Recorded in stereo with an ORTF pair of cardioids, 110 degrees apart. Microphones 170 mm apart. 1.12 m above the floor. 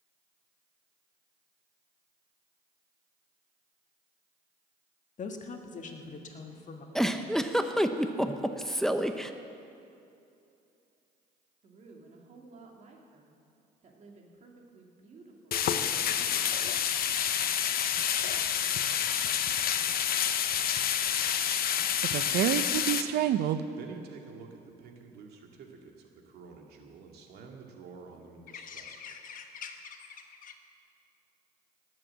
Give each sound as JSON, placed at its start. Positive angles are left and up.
{"t": 5.2, "sound": "a woman speaking", "azimuth_deg": 45, "distance_m": 1.5}
{"t": 7.0, "sound": "a giggle", "azimuth_deg": 0, "distance_m": 0.7}
{"t": 11.6, "sound": "a woman speaking", "azimuth_deg": -40, "distance_m": 3.0}
{"t": 15.5, "sound": "frying", "azimuth_deg": 60, "distance_m": 0.8}
{"t": 22.0, "sound": "a woman speaking", "azimuth_deg": -70, "distance_m": 0.8}
{"t": 23.8, "sound": "a man speaking", "azimuth_deg": -70, "distance_m": 2.5}
{"t": 28.5, "sound": "a bird", "azimuth_deg": 50, "distance_m": 1.1}